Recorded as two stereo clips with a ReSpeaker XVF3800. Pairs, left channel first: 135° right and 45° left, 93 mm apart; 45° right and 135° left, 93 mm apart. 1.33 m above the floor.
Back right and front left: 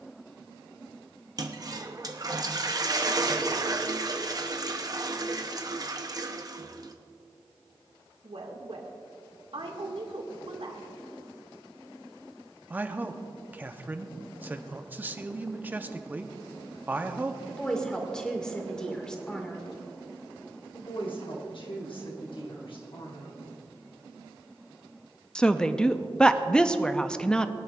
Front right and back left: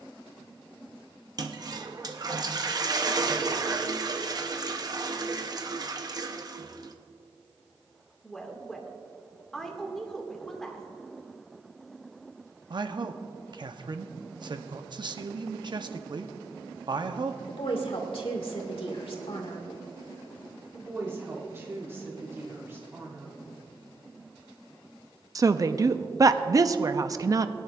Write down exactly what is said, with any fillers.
Well, well, I only hope it will last. I hope, Catherine, said Aunt Cecilia majestically. I hope. Boys help too, said the Deer's Honor. Boys help too, said the Deer's Honor. So they do, but this warehouse cannot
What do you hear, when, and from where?
1.4 s a toilet flushing: 90° left, 0.7 m
8.2 s a woman speaking: 40° left, 2 m
12.7 s a man speaking: 115° left, 0.8 m
17.5 s a woman speaking: 55° right, 2.0 m
20.7 s a woman speaking: 160° right, 3 m
25.4 s a woman speaking: 150° left, 0.5 m